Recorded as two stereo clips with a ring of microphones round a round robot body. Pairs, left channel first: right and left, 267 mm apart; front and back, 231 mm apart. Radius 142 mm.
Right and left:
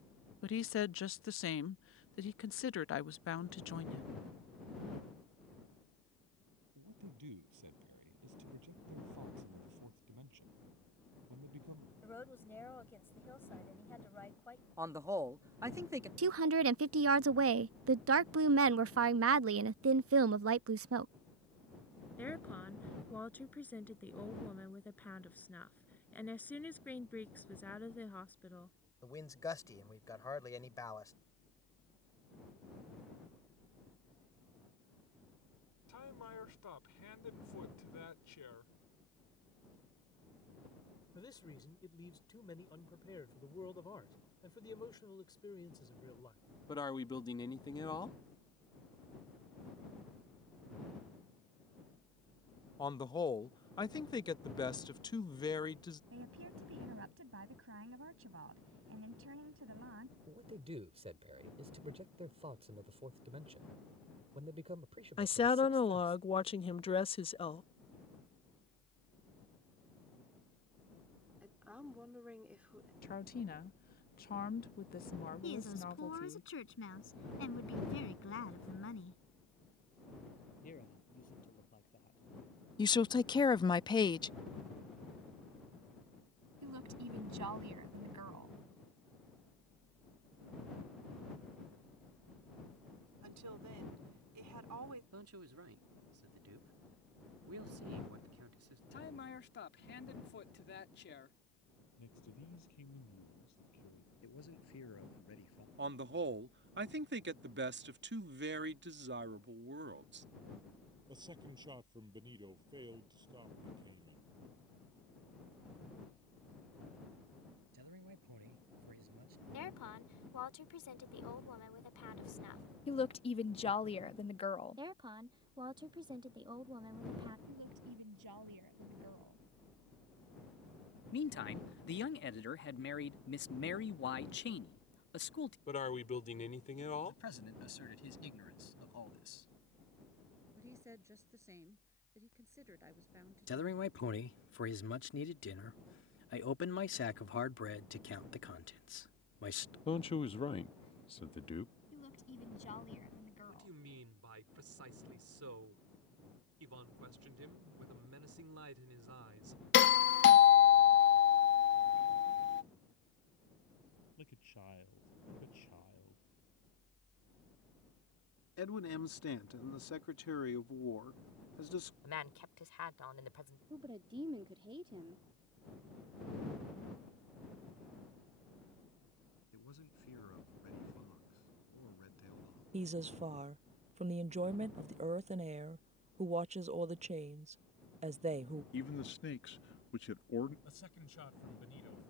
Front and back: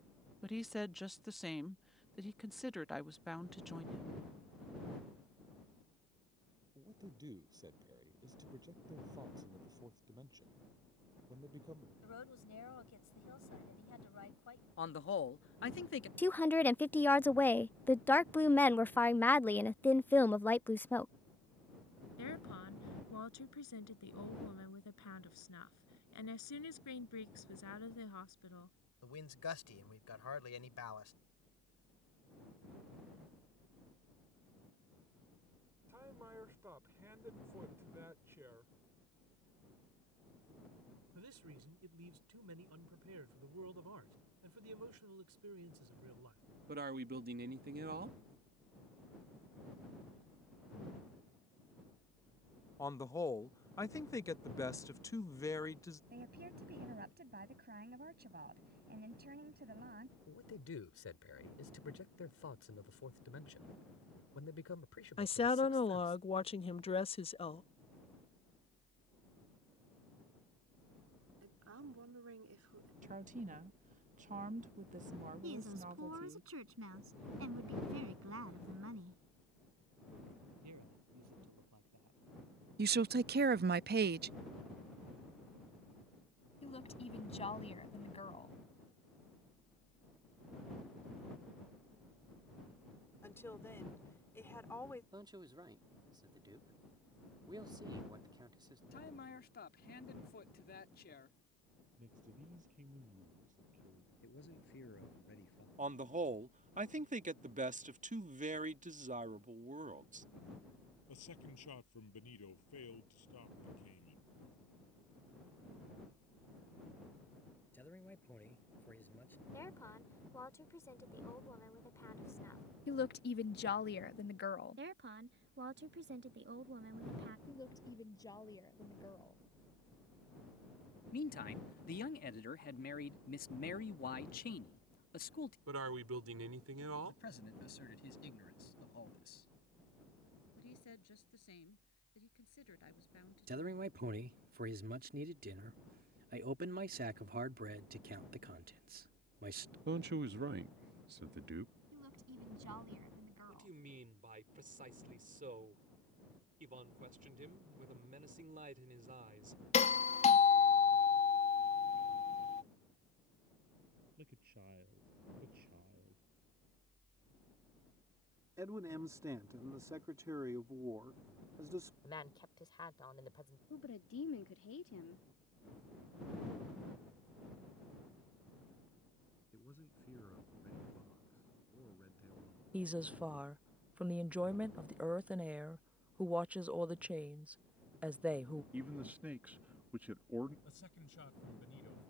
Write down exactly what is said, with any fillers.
but he said just the same that he considered I was bound to join him. What they do, said Perry, is to project their thoughts into the fourth dimension. When they become... The road was narrow against the hillside, and he had to ride quite... On the whole, I think they could... two hundred fifty yards away, the dark blue men were firing madly in a thin film of light blue smoke. Thereupon, Walter presented the old woman with a pound of snuff, and as soon as Green Breeks was out of the hospital... The wind's gusty, and we've got hardly any ballast. Tie Meyer stop hand and foot to that chair. For this reason, it leaves too many unprepared for the world of art, and for the emotional experiences of real life. But are we building anything at all? On the whole, I think they get the best of two very dis- They appear to be interrupted by the crying of Archibald, and in turning to the lawn... What they do, said Perry, is to project their thoughts into the fourth dimension. When they become appreciable... I sat on a log watching him dress his elk. I'm wondering if... Troutina, charmed with this marvelous novelty... He is as novelty, poor as a church mouse, and would be very glad of the money. Near enough reason to look like that. You shall take care of my page. He looked even jollier than the girl. Until then, it had always... Sancho is right, said the Duke. We'll see what the Countess is... Tie Meyer stop hand and foot to that chair. Next to these came the mules that carried... It wasn't fear of Betty Fox. On the whole, I think they get the best of two very desirable worlds. A second shot from Benito failed to stop the caning. Tethering my pony for his much... Thereupon, Walter presented the old woman with a pound of snuff. He looked even jollier than the girl. Thereupon, Walter presented the old woman with a pound... He looked even jollier than the girl. Meantime, the young editor had married Miss Mary Y. Cheney, a school teacher. But are we building anything at all? The president asserted his ignorance of all this. But he said just the same that he considered I was bound to... Tethering my pony for his much-needed dinner, I opened my sack of hard bread to count the contents. My Sancho is right, said the Duke. He looked even jollier than the girl. What do you mean by precisely so? Yvonne questioned him with a menacing light in his eyes. Like a child, like a child. Edwin M. Stanton, the Secretary of War, has just... The man kept his hat on in the present... Who but a demon could hate him? It wasn't fear of a red fox or a red-tailed... He's as far from the enjoyment of the earth and air who watches all the chains as they who... Even the snakes, which had ordined... A second shot from Benito.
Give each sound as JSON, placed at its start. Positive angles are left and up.
{"t": 0.4, "sound": "a woman speaking", "azimuth_deg": -90}
{"t": 6.8, "sound": "a man speaking", "azimuth_deg": 105}
{"t": 12.0, "sound": "a woman speaking", "azimuth_deg": -5}
{"t": 14.8, "sound": "a man speaking", "azimuth_deg": 15}
{"t": 16.2, "sound": "a woman speaking", "azimuth_deg": 80}
{"t": 22.2, "sound": "a woman speaking", "azimuth_deg": -5}
{"t": 29.0, "sound": "a man speaking", "azimuth_deg": -10}
{"t": 35.9, "sound": "a man speaking", "azimuth_deg": -100}
{"t": 41.1, "sound": "a man speaking", "azimuth_deg": -165}
{"t": 46.7, "sound": "a man speaking", "azimuth_deg": -160}
{"t": 52.8, "sound": "a man speaking", "azimuth_deg": -50}
{"t": 56.1, "sound": "a woman speaking", "azimuth_deg": 135}
{"t": 60.3, "sound": "a man speaking", "azimuth_deg": 20}
{"t": 65.2, "sound": "a woman speaking", "azimuth_deg": -40}
{"t": 71.4, "sound": "a woman speaking", "azimuth_deg": 175}
{"t": 73.0, "sound": "a woman speaking", "azimuth_deg": -135}
{"t": 75.4, "sound": "a woman speaking", "azimuth_deg": -135}
{"t": 80.6, "sound": "a man speaking", "azimuth_deg": -150}
{"t": 82.8, "sound": "a woman speaking", "azimuth_deg": -160}
{"t": 86.6, "sound": "a woman speaking", "azimuth_deg": 65}
{"t": 93.2, "sound": "a woman speaking", "azimuth_deg": 80}
{"t": 95.1, "sound": "a man speaking", "azimuth_deg": 110}
{"t": 98.9, "sound": "a man speaking", "azimuth_deg": -45}
{"t": 102.0, "sound": "a man speaking", "azimuth_deg": -115}
{"t": 104.2, "sound": "a man speaking", "azimuth_deg": -50}
{"t": 105.8, "sound": "a man speaking", "azimuth_deg": 130}
{"t": 111.1, "sound": "a man speaking", "azimuth_deg": 15}
{"t": 117.7, "sound": "a man speaking", "azimuth_deg": 85}
{"t": 119.5, "sound": "a woman speaking", "azimuth_deg": -80}
{"t": 122.9, "sound": "a woman speaking", "azimuth_deg": -25}
{"t": 124.8, "sound": "a woman speaking", "azimuth_deg": 160}
{"t": 127.5, "sound": "a woman speaking", "azimuth_deg": 75}
{"t": 131.1, "sound": "a man speaking", "azimuth_deg": -50}
{"t": 135.7, "sound": "a man speaking", "azimuth_deg": -155}
{"t": 137.0, "sound": "a man speaking", "azimuth_deg": -55}
{"t": 140.6, "sound": "a woman speaking", "azimuth_deg": 10}
{"t": 143.5, "sound": "a man speaking", "azimuth_deg": -130}
{"t": 149.9, "sound": "a man speaking", "azimuth_deg": -155}
{"t": 151.9, "sound": "a woman speaking", "azimuth_deg": -155}
{"t": 153.5, "sound": "a man speaking", "azimuth_deg": 125}
{"t": 159.7, "sound": "a doorbell", "azimuth_deg": -55}
{"t": 164.2, "sound": "a man speaking", "azimuth_deg": -120}
{"t": 168.6, "sound": "a man speaking", "azimuth_deg": -105}
{"t": 172.0, "sound": "a woman speaking", "azimuth_deg": -75}
{"t": 173.7, "sound": "a woman speaking", "azimuth_deg": 20}
{"t": 179.5, "sound": "a man speaking", "azimuth_deg": -85}
{"t": 182.7, "sound": "a woman speaking", "azimuth_deg": 105}
{"t": 188.7, "sound": "a man speaking", "azimuth_deg": -100}
{"t": 190.7, "sound": "a man speaking", "azimuth_deg": -45}